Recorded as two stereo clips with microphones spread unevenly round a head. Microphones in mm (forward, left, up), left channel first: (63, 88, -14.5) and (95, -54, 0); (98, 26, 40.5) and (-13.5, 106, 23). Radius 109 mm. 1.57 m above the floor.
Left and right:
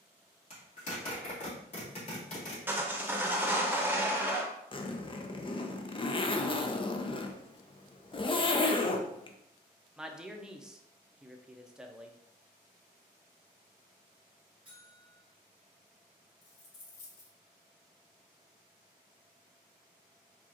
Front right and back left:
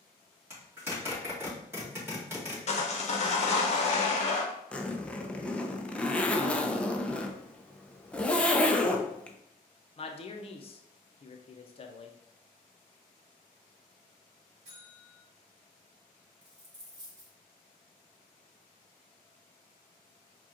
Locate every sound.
0.5 s a zipper: 70° left, 2 m
2.7 s sawing: straight ahead, 0.9 m
4.7 s a zipper: 45° left, 0.6 m
10.0 s a man speaking: 5° left, 0.7 m
14.7 s a buzzer: 155° right, 1.0 m
16.4 s a dropped coin: 90° left, 2 m